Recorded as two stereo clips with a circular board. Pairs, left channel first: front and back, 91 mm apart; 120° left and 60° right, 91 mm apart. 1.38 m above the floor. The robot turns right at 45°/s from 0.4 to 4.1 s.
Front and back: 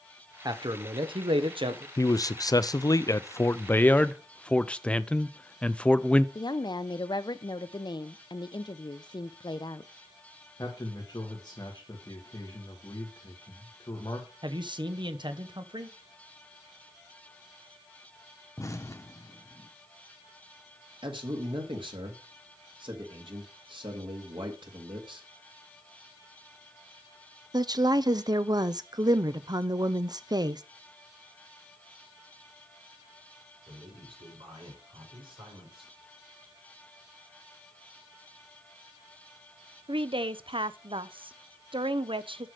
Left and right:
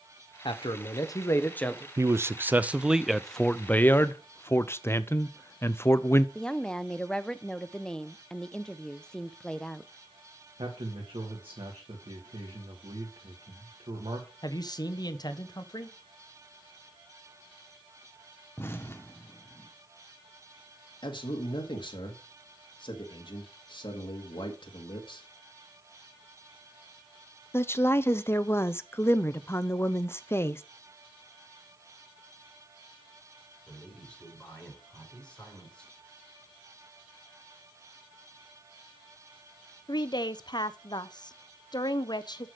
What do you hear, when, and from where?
0.5 s a man speaking: 140° left, 1.0 m; by 1.9 s 155° right, 1.0 m
2.0 s a man speaking: 25° right, 0.5 m; by 6.2 s 70° left, 0.5 m
6.3 s a woman speaking: 40° left, 0.6 m
10.6 s a man speaking: 50° right, 2 m
14.4 s a man speaking: 160° left, 0.9 m
18.6 s an explosion: 55° left, 1.0 m
21.0 s a man speaking: 150° left, 2 m
27.5 s a woman speaking: 175° left, 0.5 m
33.7 s a man speaking: 160° right, 6 m
39.9 s a woman speaking: 160° left, 0.6 m